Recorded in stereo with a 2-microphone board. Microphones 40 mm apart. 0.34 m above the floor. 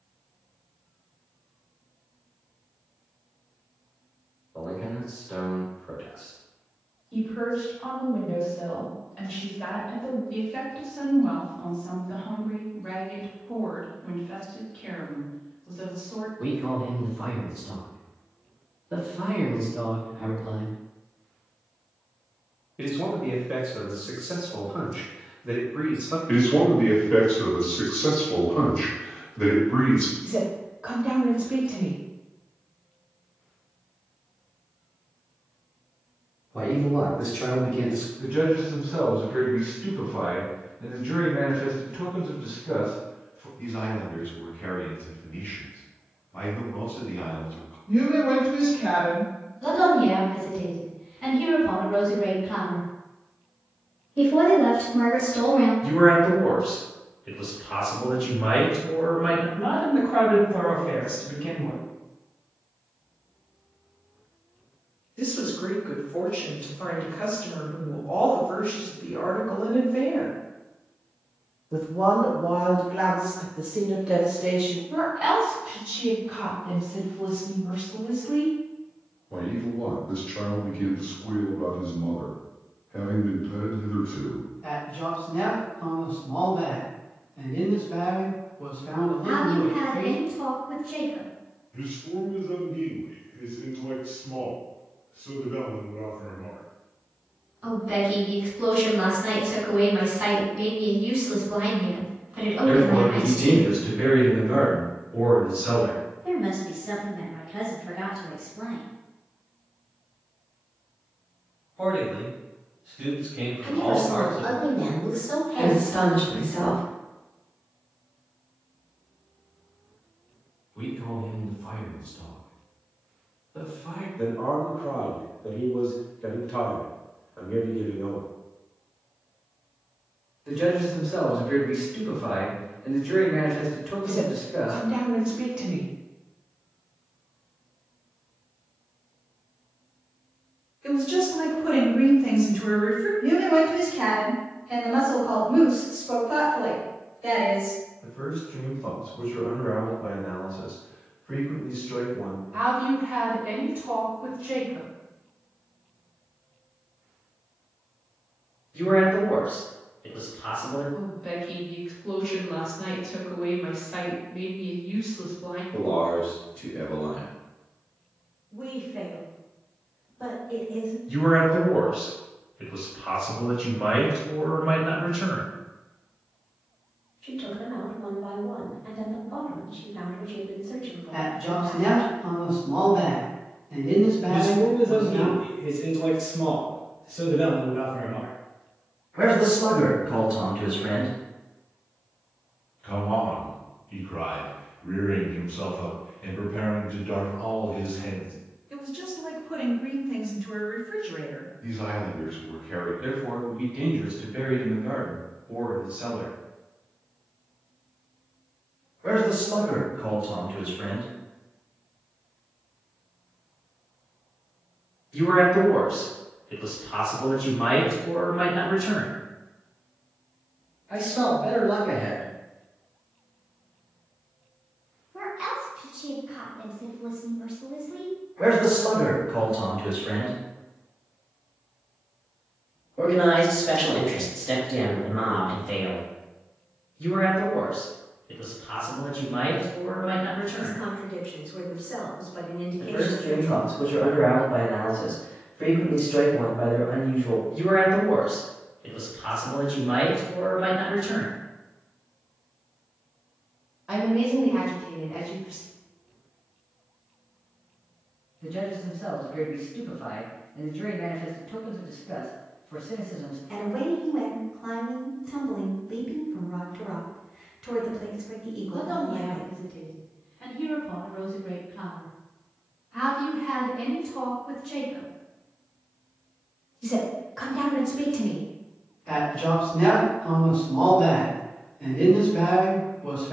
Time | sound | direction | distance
4.5 | a man speaking | 20° left (ahead or behind) | 1.3 m
7.1 | a woman speaking | 25° left (ahead or behind) | 1.5 m
10.3 | a woman speaking | 25° left (ahead or behind) | 1.3 m
16.4 | a man speaking | 20° right (ahead or behind) | 1.1 m
22.8 | a man speaking | 30° right (ahead or behind) | 1.0 m
26.3 | a man speaking | 30° left (ahead or behind) | 0.9 m
30.2 | a woman speaking | 25° right (ahead or behind) | 0.9 m
36.5 | a man speaking | 10° left (ahead or behind) | 1.0 m
38.2 | a man speaking | 30° right (ahead or behind) | 1.7 m
43.6 | a man speaking | 50° left (ahead or behind) | 1.3 m
47.9 | a woman speaking | centre (ahead or behind) | 0.9 m
49.6 | a woman speaking | 10° left (ahead or behind) | 2.0 m
54.2 | a woman speaking | 25° left (ahead or behind) | 0.9 m
55.8 | a man speaking | 5° left (ahead or behind) | 1.2 m
59.5 | a woman speaking | 30° left (ahead or behind) | 1.6 m
65.2 | a woman speaking | 40° left (ahead or behind) | 1.2 m
71.7 | a woman speaking | 25° right (ahead or behind) | 0.9 m
74.9 | a woman speaking | 25° right (ahead or behind) | 1.8 m
79.3 | a man speaking | 30° left (ahead or behind) | 1.1 m
84.6 | a man speaking | 35° left (ahead or behind) | 1.5 m
89.2 | a woman speaking | 10° left (ahead or behind) | 1.6 m
91.7 | a man speaking | 40° left (ahead or behind) | 1.6 m
97.6 | a woman speaking | 30° right (ahead or behind) | 1.6 m
102.7 | a man speaking | 25° right (ahead or behind) | 1.7 m
106.2 | a woman speaking | 5° right (ahead or behind) | 1.5 m
111.8 | a man speaking | 20° right (ahead or behind) | 1.8 m
113.6 | a woman speaking | 20° left (ahead or behind) | 1.7 m
115.6 | a woman speaking | 35° left (ahead or behind) | 1.7 m
120.8 | a man speaking | 35° left (ahead or behind) | 1.1 m
124.2 | a man speaking | 25° left (ahead or behind) | 0.9 m
130.5 | a man speaking | centre (ahead or behind) | 1.0 m
134.1 | a woman speaking | 20° right (ahead or behind) | 0.9 m
140.8 | a woman speaking | 10° right (ahead or behind) | 0.9 m
143.2 | a woman speaking | 20° right (ahead or behind) | 1.6 m
148.0 | a man speaking | 20° left (ahead or behind) | 1.5 m
152.5 | a woman speaking | 35° right (ahead or behind) | 1.3 m
158.7 | a man speaking | 45° left (ahead or behind) | 1.3 m
160.9 | a woman speaking | 5° left (ahead or behind) | 0.9 m
165.7 | a man speaking | 30° left (ahead or behind) | 0.9 m
168.5 | a woman speaking | 10° right (ahead or behind) | 1.3 m
171.1 | a man speaking | 5° left (ahead or behind) | 1.6 m
177.2 | a woman speaking | 10° left (ahead or behind) | 1.8 m
181.1 | a man speaking | 5° right (ahead or behind) | 0.9 m
184.3 | a man speaking | 10° left (ahead or behind) | 1.6 m
189.2 | a man speaking | 20° right (ahead or behind) | 1.9 m
192.8 | a man speaking | 35° left (ahead or behind) | 1.7 m
198.7 | a woman speaking | 20° right (ahead or behind) | 0.9 m
201.6 | a man speaking | 10° left (ahead or behind) | 1.0 m
203.0 | a man speaking | 25° right (ahead or behind) | 1.0 m
209.0 | a man speaking | 25° right (ahead or behind) | 1.3 m
215.1 | a man speaking | centre (ahead or behind) | 1.5 m
220.9 | a man speaking | 20° right (ahead or behind) | 1.3 m
225.1 | a woman speaking | 25° right (ahead or behind) | 1.2 m
228.4 | a man speaking | 20° right (ahead or behind) | 1.1 m
233.0 | a man speaking | 10° left (ahead or behind) | 1.1 m
237.0 | a man speaking | 35° left (ahead or behind) | 1.2 m
240.6 | a woman speaking | 30° left (ahead or behind) | 1.6 m
242.8 | a man speaking | 35° left (ahead or behind) | 1.5 m
247.5 | a man speaking | 5° right (ahead or behind) | 0.9 m
253.9 | a woman speaking | 20° right (ahead or behind) | 1.3 m
258.4 | a man speaking | 5° right (ahead or behind) | 1.8 m
263.5 | a woman speaking | centre (ahead or behind) | 1.7 m
268.7 | a woman speaking | 25° left (ahead or behind) | 1.6 m
272.9 | a woman speaking | 5° left (ahead or behind) | 1.0 m
276.8 | a woman speaking | centre (ahead or behind) | 0.8 m
279.1 | a man speaking | 25° left (ahead or behind) | 1.4 m